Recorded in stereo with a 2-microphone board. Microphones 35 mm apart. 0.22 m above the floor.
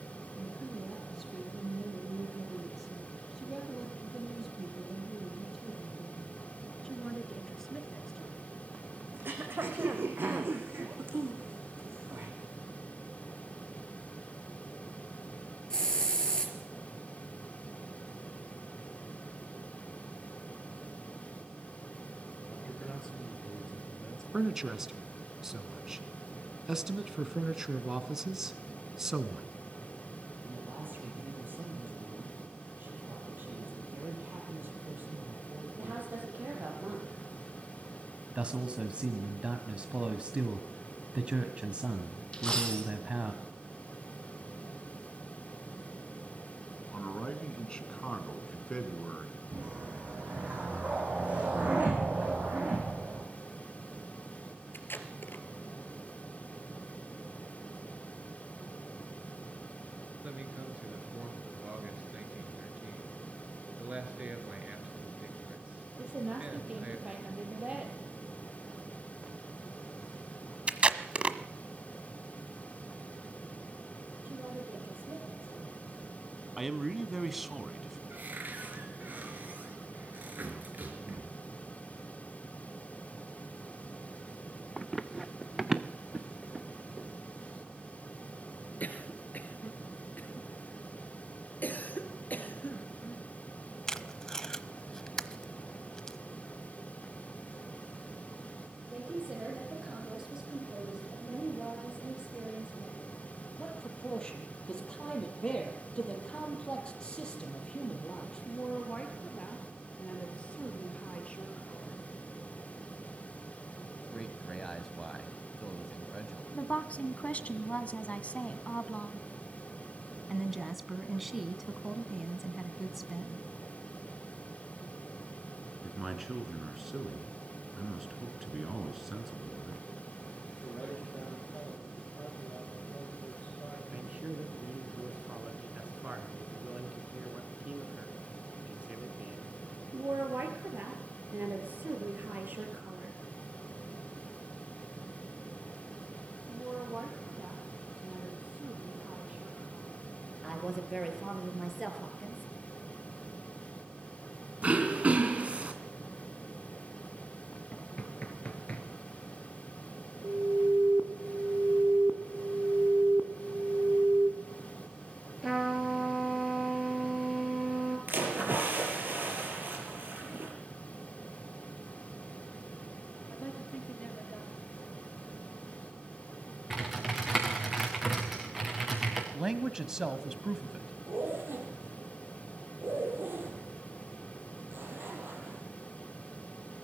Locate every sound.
0.4 s a woman speaking: centre (ahead or behind), 6.5 m
6.8 s a woman speaking: 10° left (ahead or behind), 2.5 m
9.1 s throat clearing: 85° right, 3.5 m
15.7 s a hiss: 20° left (ahead or behind), 4 m
22.5 s a man speaking: 20° left (ahead or behind), 4.5 m
24.3 s a man speaking: 15° right (ahead or behind), 1.7 m
30.4 s a man speaking: 65° right (ahead or behind), 7.5 m
35.8 s a woman speaking: 60° right (ahead or behind), 7.5 m
38.4 s a man speaking: 35° right (ahead or behind), 1.6 m
42.3 s a dropped coin: 25° left (ahead or behind), 3 m
46.9 s a man speaking: 30° left (ahead or behind), 2.5 m
49.5 s a whoosh: 35° right (ahead or behind), 7 m
54.7 s tape being pulled: 75° left (ahead or behind), 2 m
60.2 s a man speaking: 35° right (ahead or behind), 3.5 m
66.0 s a woman speaking: 30° right (ahead or behind), 5 m
70.7 s tape being pulled: 35° right (ahead or behind), 1.2 m
74.2 s a woman speaking: 70° right (ahead or behind), 6 m
76.6 s a man speaking: 5° right (ahead or behind), 1.4 m
78.1 s a cupboard door: 60° right (ahead or behind), 4 m
84.8 s running footsteps: 15° left (ahead or behind), 1.1 m; by 87.1 s 25° right (ahead or behind), 2 m
88.8 s a cough: 50° left (ahead or behind), 3 m
93.9 s tape being pulled: 20° left (ahead or behind), 0.9 m
98.9 s a woman speaking: 20° right (ahead or behind), 7.5 m
103.6 s a man speaking: 25° left (ahead or behind), 6 m
108.5 s a woman speaking: 30° left (ahead or behind), 5 m
114.1 s a man speaking: 10° left (ahead or behind), 1.2 m
116.5 s a woman speaking: 40° left (ahead or behind), 1.5 m
120.3 s a woman speaking: 5° right (ahead or behind), 1.9 m
125.8 s a man speaking: 5° right (ahead or behind), 3.5 m
130.6 s a man speaking: 40° left (ahead or behind), 6 m
133.9 s a man speaking: 40° right (ahead or behind), 2 m
139.9 s a woman speaking: 65° right (ahead or behind), 4.5 m
146.5 s a woman speaking: 40° right (ahead or behind), 6.5 m
150.4 s a woman speaking: centre (ahead or behind), 4.5 m
154.6 s throat clearing: 40° right (ahead or behind), 2.5 m
157.7 s knocking: 35° left (ahead or behind), 3 m
160.2 s an alarm: 50° right (ahead or behind), 1.5 m
165.4 s a trumpet: 5° right (ahead or behind), 3 m
168.1 s a splash: 70° right (ahead or behind), 6.5 m
173.3 s a woman speaking: 30° left (ahead or behind), 5 m
176.7 s typing on a keyboard: 10° right (ahead or behind), 5 m
179.3 s a man speaking: 20° right (ahead or behind), 1.3 m
181.1 s a zipper: 80° right, 4 m